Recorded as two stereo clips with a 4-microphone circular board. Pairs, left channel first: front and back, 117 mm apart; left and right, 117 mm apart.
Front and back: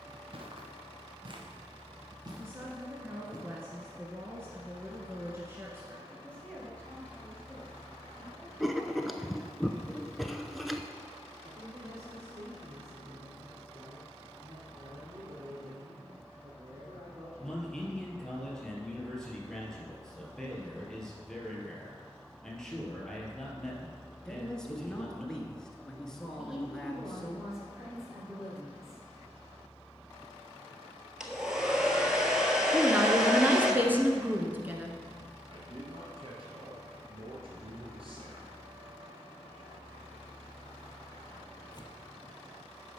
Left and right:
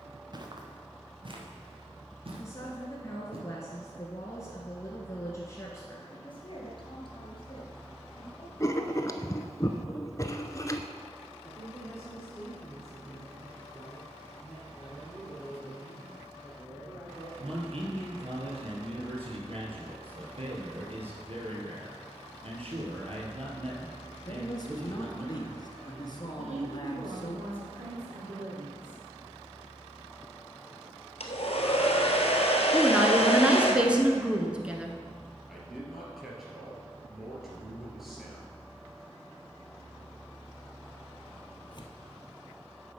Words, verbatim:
Facade with the powerful glasses, the walls of the little village of Sharpsburg. Among Indian college and university graduates, a failure is very rare. I'm sure I have not met him. Dennis was not pleased when he saw a lad with so much abilities. You and I live in a nice basin of gruel together. I did not catch it all, nor to rule the sound.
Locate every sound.
0.3 s footsteps: 145° right, 1.5 m; by 3.4 s 125° right, 3.5 m
2.4 s a woman speaking: 130° left, 1.4 m
6.1 s a woman speaking: 75° left, 2 m
8.6 s writing: 90° left, 0.6 m
11.4 s a man speaking: straight behind, 4 m
17.4 s a man speaking: 85° right, 2.5 m
24.2 s a man speaking: 80° left, 1.4 m
26.4 s a woman speaking: 95° right, 3.5 m
31.2 s a hair dryer: 95° left, 1.5 m
32.7 s a woman speaking: 150° right, 1.1 m
35.5 s a man speaking: straight behind, 2.5 m
41.7 s tearing paper: 45° left, 0.9 m